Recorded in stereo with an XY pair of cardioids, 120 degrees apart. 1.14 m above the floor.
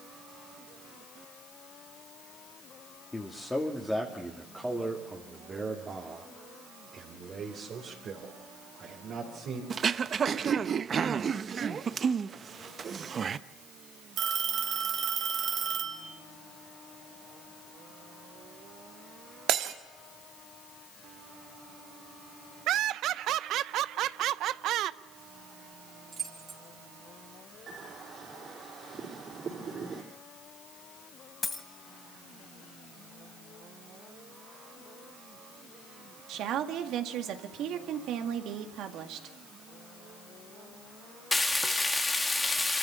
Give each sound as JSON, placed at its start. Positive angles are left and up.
{"t": 3.1, "sound": "a man speaking", "azimuth_deg": 15, "distance_m": 2.5}
{"t": 9.7, "sound": "throat clearing", "azimuth_deg": -40, "distance_m": 0.6}
{"t": 14.2, "sound": "a phone ringing", "azimuth_deg": -55, "distance_m": 3.0}
{"t": 19.5, "sound": "breaking glass", "azimuth_deg": -70, "distance_m": 1.4}
{"t": 22.7, "sound": "laughter", "azimuth_deg": -70, "distance_m": 0.7}
{"t": 26.1, "sound": "keys jangling", "azimuth_deg": -45, "distance_m": 4.5}
{"t": 27.7, "sound": "a bird", "azimuth_deg": -40, "distance_m": 6.0}
{"t": 31.4, "sound": "a dropped coin", "azimuth_deg": 25, "distance_m": 2.5}
{"t": 36.3, "sound": "a woman speaking", "azimuth_deg": -70, "distance_m": 2.0}
{"t": 41.3, "sound": "frying", "azimuth_deg": 15, "distance_m": 1.5}